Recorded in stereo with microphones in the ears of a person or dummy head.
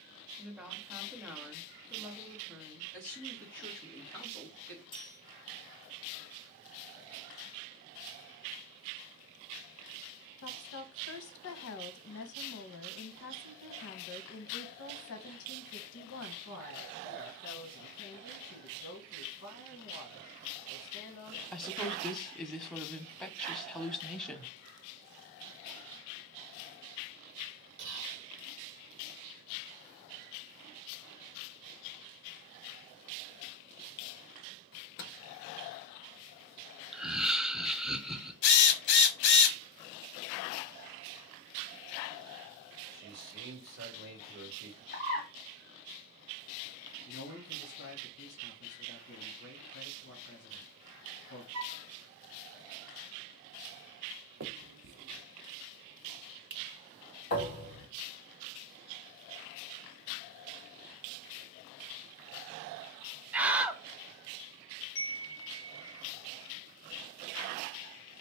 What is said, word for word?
In about half an hour, the mother returned. As soon as the church was in council, it... Klopstock first beheld Messer-Moller in passing through Hamburg in April seventeen fifty-one. Fine. Our fellows in Cambridge who would go through fire and water. They stand on... I suppose this is a sort of infectious hallucination. Suddenly to her feet. No one can describe the peace conference without giving great credit to our president. Quote,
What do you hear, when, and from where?
0.4 s a woman speaking: 5° right (ahead or behind), 1.4 m
2.9 s a man speaking: 15° left (ahead or behind), 1.4 m
4.9 s a chime: 30° left (ahead or behind), 1.9 m
10.4 s a woman speaking: 75° left (ahead or behind), 1.0 m
16.4 s a woman speaking: 65° left (ahead or behind), 1.8 m
21.5 s a woman speaking: centre (ahead or behind), 0.6 m
27.8 s whispering: 65° right (ahead or behind), 0.8 m
34.7 s a microwave: 50° left (ahead or behind), 0.7 m
36.9 s laughter: 5° right (ahead or behind), 0.5 m
38.4 s a drill: 60° left (ahead or behind), 0.6 m
42.9 s a man speaking: 40° right (ahead or behind), 1.4 m
44.9 s a bird: 40° left (ahead or behind), 1.6 m
47.1 s a man speaking: 60° left (ahead or behind), 1.7 m
51.5 s a flute: 75° right (ahead or behind), 1.0 m
54.4 s a finger snap: 45° right (ahead or behind), 0.6 m
57.3 s a thud: 40° left (ahead or behind), 2.5 m
63.3 s a scream: 10° right (ahead or behind), 0.6 m
65.0 s a chime: 55° left (ahead or behind), 1.6 m